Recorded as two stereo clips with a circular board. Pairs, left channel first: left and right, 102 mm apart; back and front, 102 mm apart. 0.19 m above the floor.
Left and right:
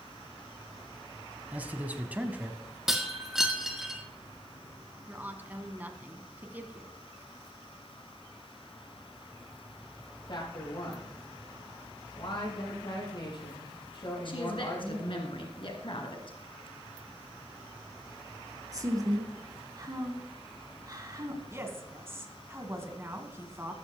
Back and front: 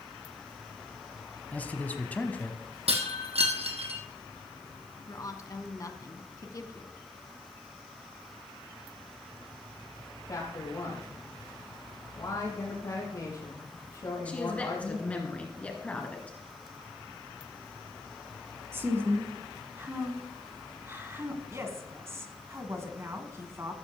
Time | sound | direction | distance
1.5 | a man speaking | 135° right | 1.0 m
2.9 | breaking glass | 5° right | 2.0 m
5.1 | a woman speaking | 155° right | 1.3 m
10.3 | a man speaking | 125° left | 5.5 m
14.2 | a woman speaking | 105° left | 2 m
18.7 | a woman speaking | 55° right | 2 m
21.5 | a woman speaking | 40° right | 1.9 m